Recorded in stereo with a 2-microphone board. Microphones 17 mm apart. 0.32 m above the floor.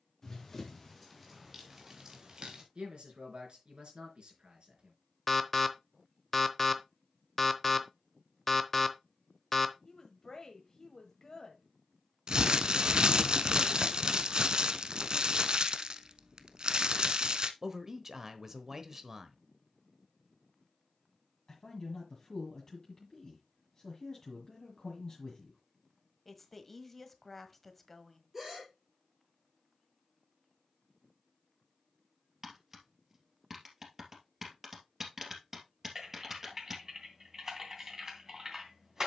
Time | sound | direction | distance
0.2 | running footsteps | 20° left (ahead or behind) | 3 m
2.8 | a man speaking | 75° right (ahead or behind) | 4 m
5.3 | an alarm | 10° left (ahead or behind) | 0.8 m
9.8 | a woman speaking | 30° left (ahead or behind) | 1.4 m
12.3 | crumpling | 55° right (ahead or behind) | 0.6 m
17.6 | a man speaking | 25° right (ahead or behind) | 1.0 m
21.5 | a man speaking | 35° left (ahead or behind) | 1.9 m
26.2 | a woman speaking | 15° left (ahead or behind) | 1.5 m
28.3 | a gasp | 15° right (ahead or behind) | 5.5 m
32.4 | tapping | 15° right (ahead or behind) | 2.5 m
36.0 | typing on a keyboard | 25° right (ahead or behind) | 2.5 m